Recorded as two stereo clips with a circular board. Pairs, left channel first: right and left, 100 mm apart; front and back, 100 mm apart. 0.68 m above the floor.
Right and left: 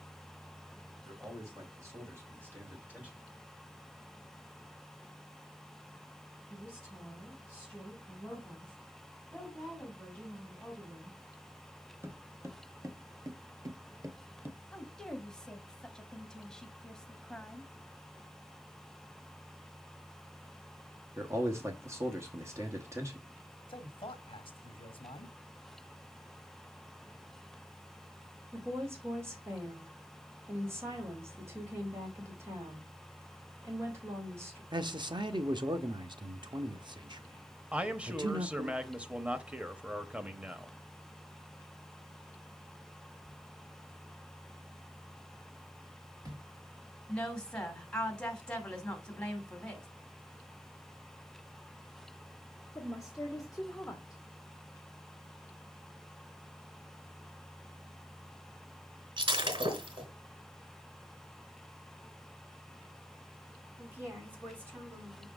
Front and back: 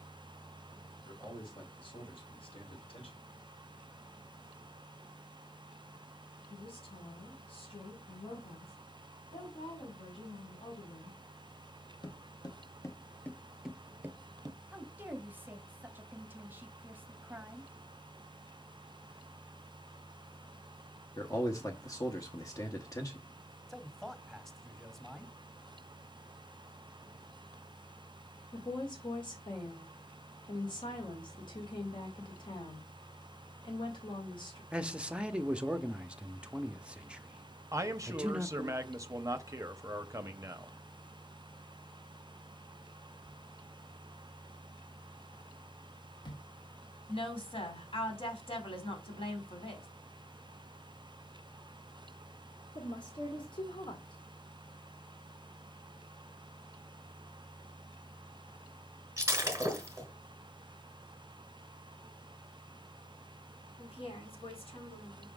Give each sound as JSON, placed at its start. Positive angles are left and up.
{"t": 1.1, "sound": "a man speaking", "azimuth_deg": 40, "distance_m": 4.5}
{"t": 6.5, "sound": "a woman speaking", "azimuth_deg": 0, "distance_m": 3.0}
{"t": 12.0, "sound": "footsteps", "azimuth_deg": 30, "distance_m": 1.3}
{"t": 14.7, "sound": "a woman speaking", "azimuth_deg": -160, "distance_m": 1.0}
{"t": 21.2, "sound": "a man speaking", "azimuth_deg": 40, "distance_m": 1.0}
{"t": 23.7, "sound": "a man speaking", "azimuth_deg": -85, "distance_m": 1.2}
{"t": 28.5, "sound": "a woman speaking", "azimuth_deg": 30, "distance_m": 2.5}
{"t": 34.7, "sound": "a man speaking", "azimuth_deg": 105, "distance_m": 0.7}
{"t": 37.7, "sound": "a man speaking", "azimuth_deg": 160, "distance_m": 0.7}
{"t": 43.2, "sound": "a thud", "azimuth_deg": 40, "distance_m": 2.0}
{"t": 47.1, "sound": "a woman speaking", "azimuth_deg": -10, "distance_m": 2.5}
{"t": 52.8, "sound": "a woman speaking", "azimuth_deg": -5, "distance_m": 1.7}
{"t": 59.2, "sound": "breaking glass", "azimuth_deg": 115, "distance_m": 2.0}
{"t": 63.8, "sound": "a woman speaking", "azimuth_deg": 25, "distance_m": 5.0}